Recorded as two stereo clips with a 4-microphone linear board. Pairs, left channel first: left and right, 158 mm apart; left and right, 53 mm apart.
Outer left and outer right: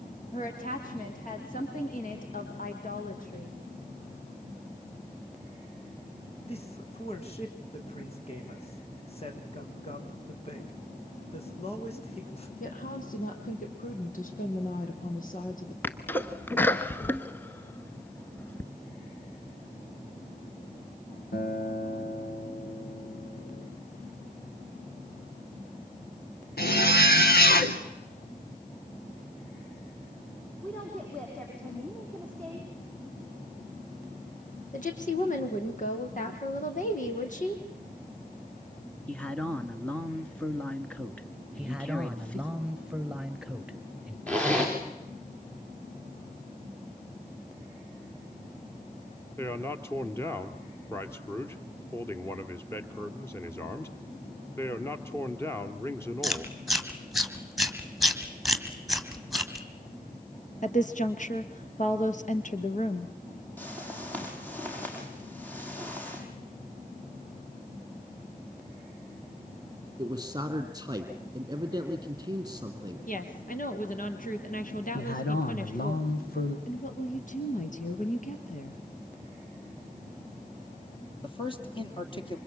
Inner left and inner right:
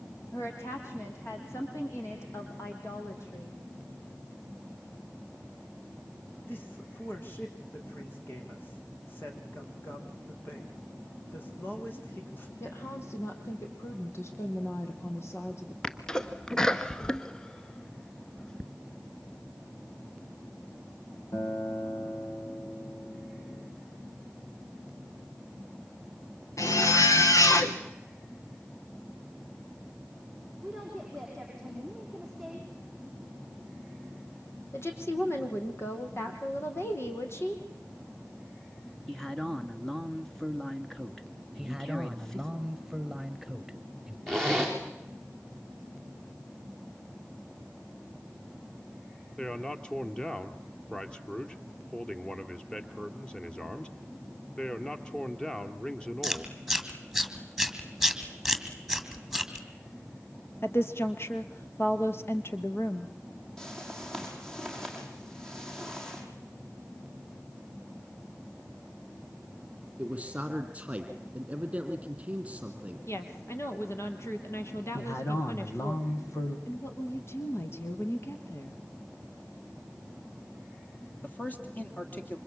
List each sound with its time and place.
0.3 s a woman speaking: 55° left (ahead or behind), 6.5 m
6.5 s a man speaking: 40° left (ahead or behind), 6 m
12.6 s a woman speaking: 60° left (ahead or behind), 4 m
15.8 s a sneeze: 15° left (ahead or behind), 1.1 m
21.3 s a guitar: 80° left, 3.5 m
26.6 s a zipper: 85° left, 3 m
30.6 s a woman speaking: 10° left (ahead or behind), 5.5 m
34.7 s a woman speaking: 55° left (ahead or behind), 5 m
39.1 s a man speaking: 10° left (ahead or behind), 1.6 m
41.6 s a man speaking: 5° right (ahead or behind), 1.7 m
44.3 s a zipper: 10° left (ahead or behind), 7.5 m
49.4 s a man speaking: 15° left (ahead or behind), 1.9 m
56.2 s chewing: centre (ahead or behind), 2 m
60.6 s a woman speaking: 50° left (ahead or behind), 2.5 m
63.6 s a whoosh: 10° left (ahead or behind), 6 m
70.0 s a man speaking: 25° right (ahead or behind), 3 m
73.1 s a woman speaking: 60° left (ahead or behind), 3.5 m
74.9 s a man speaking: 70° left (ahead or behind), 4 m
76.7 s a woman speaking: 55° left (ahead or behind), 3 m
81.2 s a man speaking: 30° left (ahead or behind), 3 m